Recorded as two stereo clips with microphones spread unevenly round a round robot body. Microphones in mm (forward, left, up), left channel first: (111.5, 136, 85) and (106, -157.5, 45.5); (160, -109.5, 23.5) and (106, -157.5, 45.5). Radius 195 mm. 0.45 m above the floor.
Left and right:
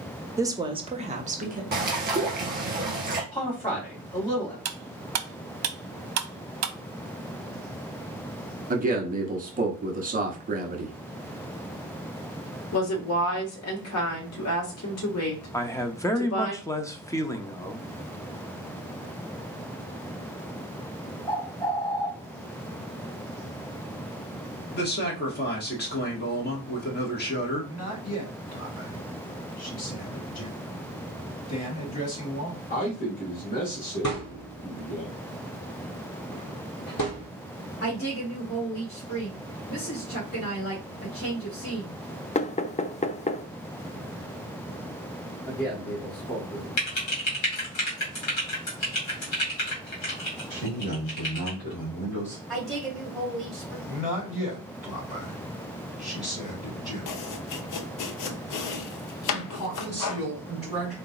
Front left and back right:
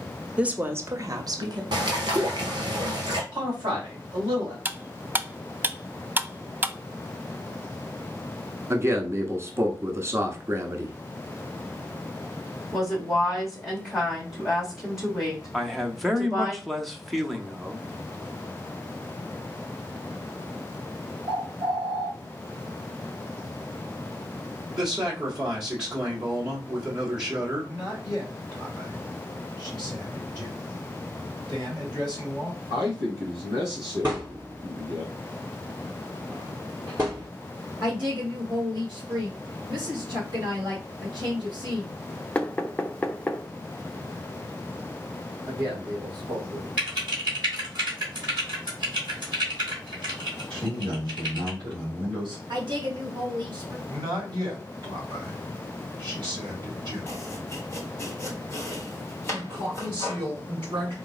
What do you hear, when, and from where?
0.4 s a woman speaking: 40° right, 0.8 m; by 1.6 s 130° right, 1.0 m
1.7 s a bird: 160° right, 1.2 m
3.3 s a man speaking: 160° left, 2.5 m
4.7 s cutlery clinking: 60° right, 0.8 m
8.7 s a man speaking: 80° right, 1.2 m
12.7 s a woman speaking: 120° left, 1.2 m
15.5 s a man speaking: 5° left, 0.7 m
21.3 s a bird: 170° left, 0.6 m
24.7 s a man speaking: 115° left, 1.2 m
27.6 s a man speaking: 90° left, 1.8 m
32.7 s a man speaking: 155° left, 2 m
34.0 s a thud: 140° left, 1.5 m
37.8 s a woman speaking: 150° left, 2.5 m
42.4 s knocking: 20° left, 0.6 m
45.5 s a man speaking: 150° left, 1.8 m
46.8 s typing on a keyboard: 135° left, 1.9 m
50.5 s a man speaking: 145° left, 2.5 m
52.5 s a woman speaking: 175° right, 1.5 m
53.9 s a man speaking: 170° left, 2.5 m
57.1 s chopping: 75° left, 0.7 m
59.3 s a woman speaking: 175° right, 2.5 m